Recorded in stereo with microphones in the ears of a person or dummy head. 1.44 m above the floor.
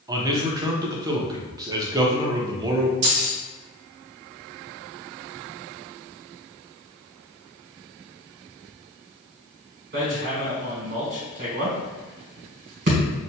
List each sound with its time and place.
0.1 s a man speaking: 20° right (ahead or behind), 0.8 m
3.0 s keys jangling: 70° right (ahead or behind), 1.3 m
9.9 s hammering: 40° right (ahead or behind), 1.5 m